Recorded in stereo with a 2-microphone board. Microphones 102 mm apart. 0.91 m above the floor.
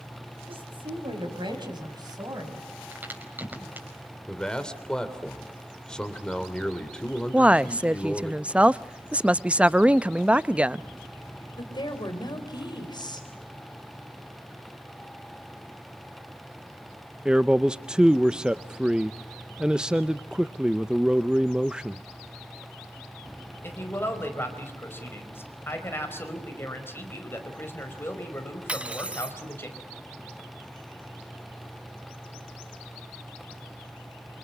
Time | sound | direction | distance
0.5 | a woman speaking | 60° right (ahead or behind) | 5.5 m
2.9 | a crack | 20° right (ahead or behind) | 5 m
4.3 | a man speaking | 10° left (ahead or behind) | 3 m
7.3 | a woman speaking | 10° right (ahead or behind) | 0.6 m
11.6 | a woman speaking | 45° left (ahead or behind) | 4 m
17.2 | a man speaking | 10° right (ahead or behind) | 0.6 m
23.6 | a woman speaking | 20° left (ahead or behind) | 4.5 m
28.7 | cutlery clinking | 10° right (ahead or behind) | 0.9 m